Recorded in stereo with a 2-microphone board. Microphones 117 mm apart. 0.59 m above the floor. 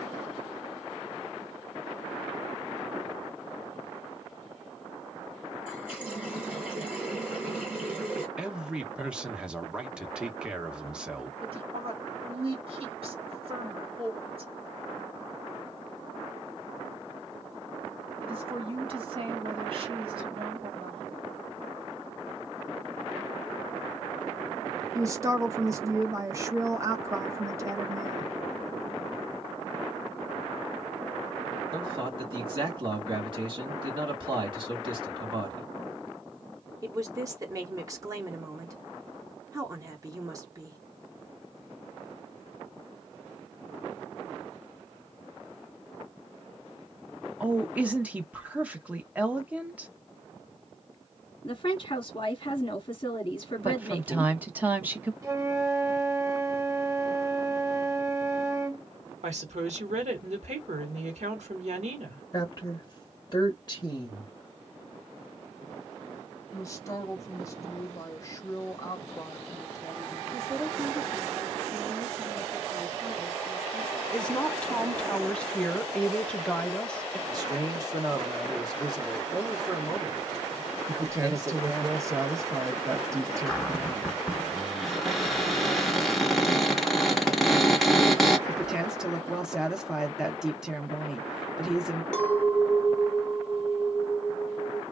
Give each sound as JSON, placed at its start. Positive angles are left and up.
{"t": 5.7, "sound": "a running tap", "side_deg": -10, "distance_m": 1.3}
{"t": 8.4, "sound": "a man speaking", "side_deg": -10, "distance_m": 0.8}
{"t": 11.4, "sound": "a woman speaking", "side_deg": -50, "distance_m": 1.7}
{"t": 18.2, "sound": "a woman speaking", "side_deg": -45, "distance_m": 1.6}
{"t": 24.9, "sound": "a man speaking", "side_deg": -25, "distance_m": 0.7}
{"t": 31.7, "sound": "a man speaking", "side_deg": -40, "distance_m": 1.5}
{"t": 36.8, "sound": "a woman speaking", "side_deg": -30, "distance_m": 1.1}
{"t": 47.4, "sound": "a woman speaking", "side_deg": -10, "distance_m": 0.8}
{"t": 51.4, "sound": "a woman speaking", "side_deg": 45, "distance_m": 1.6}
{"t": 53.6, "sound": "a woman speaking", "side_deg": -15, "distance_m": 0.6}
{"t": 55.2, "sound": "a flute", "side_deg": -25, "distance_m": 0.9}
{"t": 59.2, "sound": "a woman speaking", "side_deg": -65, "distance_m": 1.4}
{"t": 62.3, "sound": "a woman speaking", "side_deg": 30, "distance_m": 0.9}
{"t": 66.5, "sound": "a man speaking", "side_deg": 25, "distance_m": 1.0}
{"t": 70.3, "sound": "a woman speaking", "side_deg": -25, "distance_m": 0.8}
{"t": 74.1, "sound": "a woman speaking", "side_deg": 10, "distance_m": 0.8}
{"t": 77.3, "sound": "a man speaking", "side_deg": -30, "distance_m": 1.1}
{"t": 80.9, "sound": "a woman speaking", "side_deg": -25, "distance_m": 0.9}
{"t": 83.5, "sound": "a cupboard door", "side_deg": 0, "distance_m": 0.8}
{"t": 88.5, "sound": "a woman speaking", "side_deg": -5, "distance_m": 0.7}
{"t": 92.1, "sound": "a clink", "side_deg": 10, "distance_m": 0.7}